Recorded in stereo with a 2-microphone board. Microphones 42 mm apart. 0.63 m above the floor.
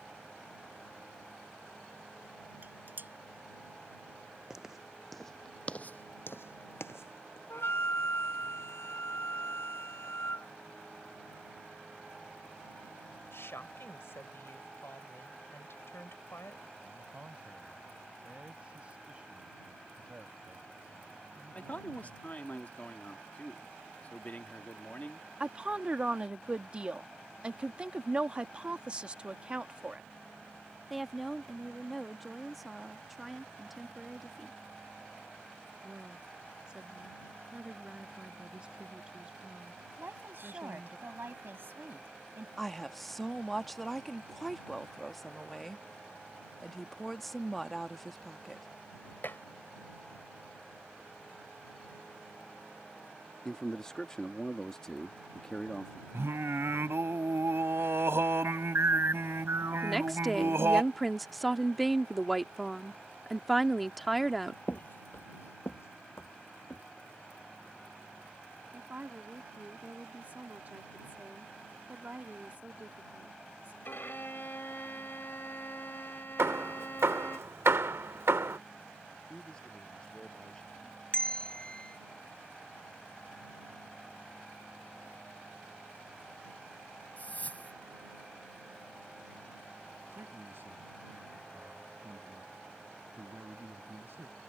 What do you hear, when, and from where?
2.6 s dishes clattering: 50° right (ahead or behind)
4.5 s footsteps: 15° right (ahead or behind); by 7.4 s 75° left (ahead or behind)
7.5 s a flute: 75° left (ahead or behind)
13.3 s a woman speaking: 75° left (ahead or behind)
16.8 s a man speaking: 30° right (ahead or behind)
21.6 s a man speaking: 40° left (ahead or behind)
25.4 s a woman speaking: 25° right (ahead or behind)
30.9 s a woman speaking: centre (ahead or behind)
35.8 s a woman speaking: 25° right (ahead or behind)
40.0 s a woman speaking: 60° right (ahead or behind)
42.6 s a woman speaking: 5° left (ahead or behind)
49.2 s dishes clattering: 55° left (ahead or behind)
53.5 s a man speaking: 15° left (ahead or behind)
56.1 s singing: 85° right
59.8 s a woman speaking: centre (ahead or behind)
64.7 s footsteps: 45° left (ahead or behind); by 66.8 s 80° left
68.7 s a woman speaking: 40° right (ahead or behind)
73.8 s a violin: 55° left (ahead or behind)
76.4 s hammering: 80° right
79.3 s a man speaking: 20° left (ahead or behind)
81.1 s a bell: 25° left (ahead or behind)
87.2 s a whoosh: 40° left (ahead or behind)
90.1 s a man speaking: 65° right (ahead or behind)